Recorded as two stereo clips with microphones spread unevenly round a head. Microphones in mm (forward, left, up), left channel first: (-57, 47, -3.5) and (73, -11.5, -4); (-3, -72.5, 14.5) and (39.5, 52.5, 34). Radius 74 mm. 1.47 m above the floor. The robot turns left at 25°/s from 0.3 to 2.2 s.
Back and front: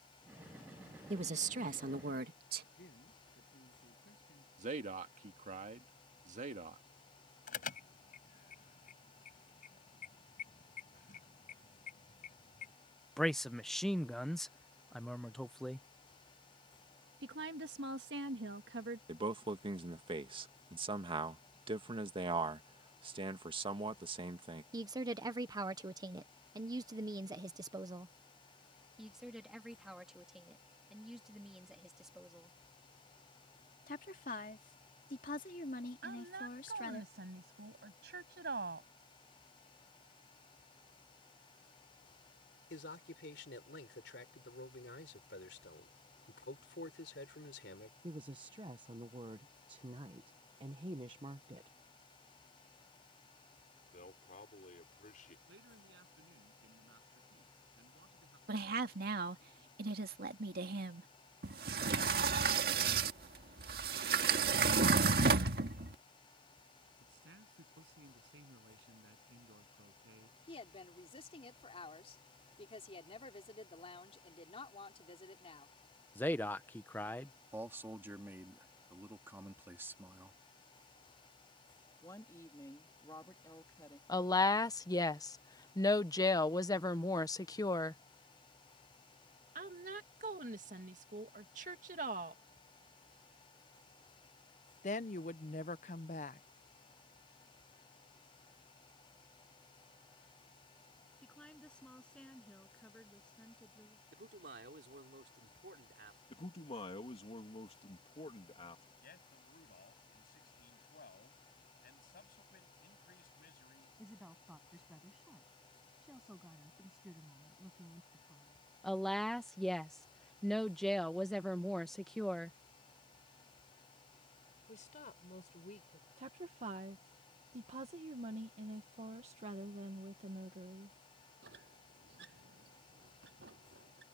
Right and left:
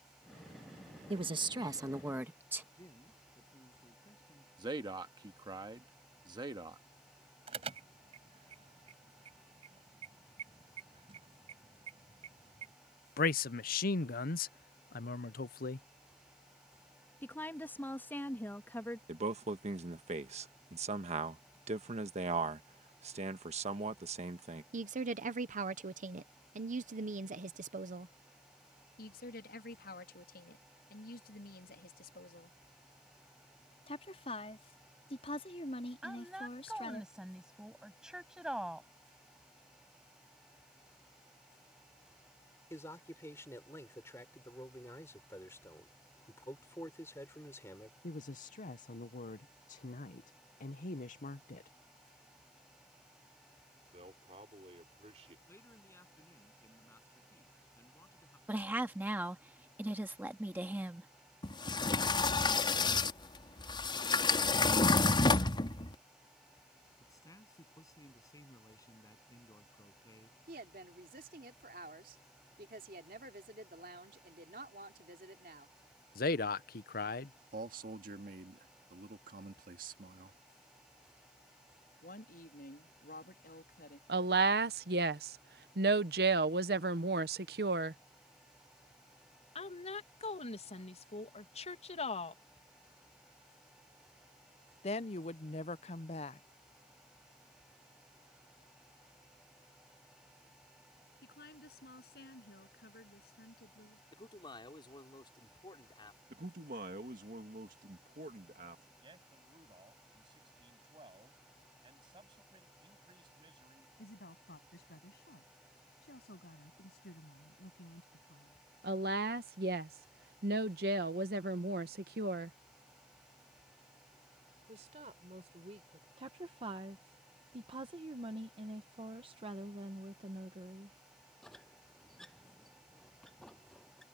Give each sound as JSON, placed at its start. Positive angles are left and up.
{"t": 1.1, "sound": "a woman speaking", "azimuth_deg": 25}
{"t": 2.7, "sound": "a man speaking", "azimuth_deg": 180}
{"t": 4.6, "sound": "a man speaking", "azimuth_deg": 15}
{"t": 7.5, "sound": "an alarm", "azimuth_deg": 125}
{"t": 13.2, "sound": "a man speaking", "azimuth_deg": -115}
{"t": 17.2, "sound": "a woman speaking", "azimuth_deg": -30}
{"t": 19.1, "sound": "a man speaking", "azimuth_deg": 30}
{"t": 24.7, "sound": "a woman speaking", "azimuth_deg": 40}
{"t": 29.0, "sound": "a woman speaking", "azimuth_deg": -110}
{"t": 33.9, "sound": "a woman speaking", "azimuth_deg": -165}
{"t": 36.0, "sound": "a woman speaking", "azimuth_deg": -15}
{"t": 42.7, "sound": "a man speaking", "azimuth_deg": 175}
{"t": 48.0, "sound": "a woman speaking", "azimuth_deg": -85}
{"t": 53.9, "sound": "a man speaking", "azimuth_deg": 120}
{"t": 55.5, "sound": "a man speaking", "azimuth_deg": -35}
{"t": 58.5, "sound": "a woman speaking", "azimuth_deg": -5}
{"t": 61.4, "sound": "a sliding door", "azimuth_deg": -50}
{"t": 67.0, "sound": "a man speaking", "azimuth_deg": -40}
{"t": 70.5, "sound": "a woman speaking", "azimuth_deg": 105}
{"t": 76.2, "sound": "a man speaking", "azimuth_deg": -125}
{"t": 77.5, "sound": "a man speaking", "azimuth_deg": 50}
{"t": 82.0, "sound": "a woman speaking", "azimuth_deg": -135}
{"t": 84.1, "sound": "a woman speaking", "azimuth_deg": 90}
{"t": 89.5, "sound": "a woman speaking", "azimuth_deg": -65}
{"t": 94.8, "sound": "a woman speaking", "azimuth_deg": -160}
{"t": 101.2, "sound": "a woman speaking", "azimuth_deg": -120}
{"t": 104.1, "sound": "a man speaking", "azimuth_deg": -50}
{"t": 106.3, "sound": "a man speaking", "azimuth_deg": 105}
{"t": 109.0, "sound": "a man speaking", "azimuth_deg": 130}
{"t": 114.0, "sound": "a woman speaking", "azimuth_deg": -110}
{"t": 118.8, "sound": "a woman speaking", "azimuth_deg": 70}
{"t": 124.7, "sound": "a woman speaking", "azimuth_deg": 120}
{"t": 126.2, "sound": "a woman speaking", "azimuth_deg": 20}
{"t": 131.4, "sound": "a squeak", "azimuth_deg": -20}